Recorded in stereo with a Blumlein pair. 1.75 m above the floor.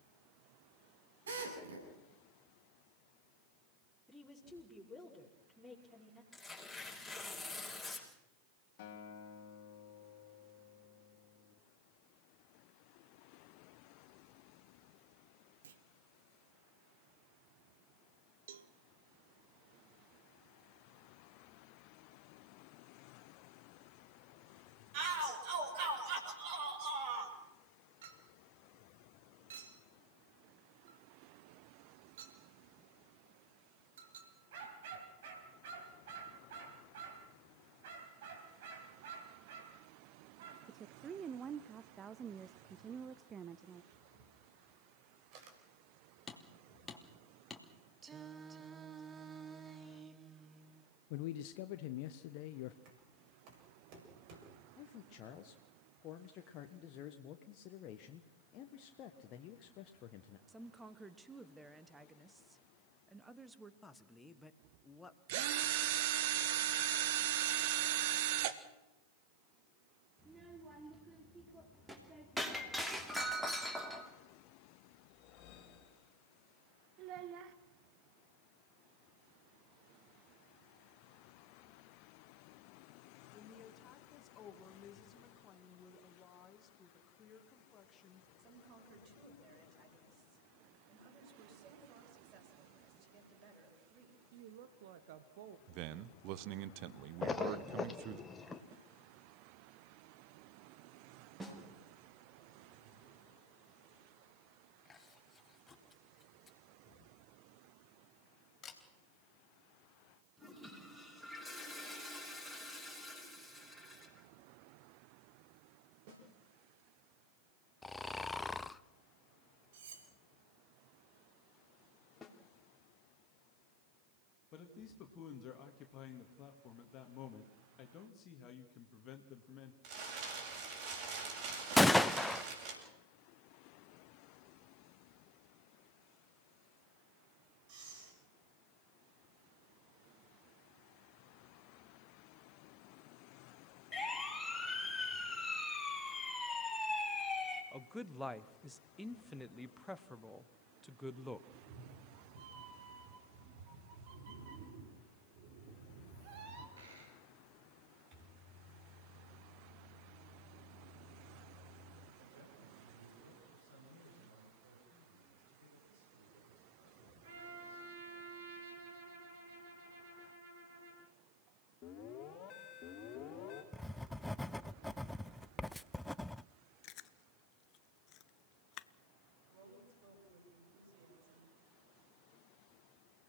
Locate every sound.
1.3 s a drill: 70° right, 8.5 m
4.1 s a woman speaking: straight ahead, 5.5 m
6.3 s tearing paper: 5° left, 6 m
8.8 s a guitar: 50° left, 3 m
15.6 s a clunk: 65° right, 1.3 m
18.5 s a cowbell: 60° right, 1.1 m
24.9 s a shout: 45° right, 7 m
28.0 s a clink: 60° right, 2.5 m
34.5 s a dog barking: 55° right, 4.5 m
40.7 s a woman speaking: 25° right, 0.5 m
43.9 s a camera shutter: 40° right, 4.5 m
46.3 s hammering: 15° left, 2.5 m
48.0 s singing: 20° right, 0.9 m
51.1 s a man speaking: 45° left, 0.9 m
52.9 s knocking: 45° right, 7 m
54.8 s a man speaking: 35° left, 1.5 m
60.5 s a woman speaking: 10° right, 1.5 m
63.8 s a man speaking: 10° left, 1.8 m
65.3 s a drill: 50° right, 1.5 m
70.2 s a child speaking: 10° right, 3 m
72.4 s breaking glass: 5° right, 2.5 m
75.1 s a whoosh: 40° left, 3.5 m
77.0 s a child speaking: 35° right, 1.7 m
83.3 s a woman speaking: 25° left, 2.5 m
88.4 s a woman speaking: 40° right, 7 m
94.3 s a woman speaking: 50° right, 1.4 m
95.7 s a man speaking: 40° right, 1.1 m
97.2 s a splash: 15° left, 1.7 m
98.7 s a snare drum: 50° right, 5.5 m
101.4 s a snare drum: 10° right, 6 m
104.8 s chewing: 20° left, 6 m
108.6 s a camera shutter: 25° left, 4 m
110.4 s a toilet flushing: 5° right, 6 m
116.1 s a snare drum: 55° right, 8 m
117.8 s snoring: 10° left, 0.7 m
119.7 s cutlery clinking: 60° right, 3.5 m
122.2 s a snare drum: 15° left, 3 m
124.5 s a man speaking: 35° left, 2 m
129.8 s crumpling: 45° right, 7.5 m
131.8 s a gunshot: 5° left, 0.6 m
137.7 s breathing: 45° right, 8.5 m
143.9 s a siren: 5° left, 5.5 m
147.7 s a man speaking: 5° left, 1.2 m
151.5 s a cat meowing: 45° right, 3 m
156.8 s a dropped coin: 70° right, 8.5 m
158.1 s a microwave: 30° right, 7 m
162.2 s a man speaking: 65° right, 8.5 m
167.2 s a trumpet: 60° right, 9.5 m
171.8 s an alarm: 35° left, 3 m
173.7 s writing: 5° left, 0.5 m
176.8 s chewing: 40° left, 0.6 m
179.5 s a woman speaking: 55° right, 9 m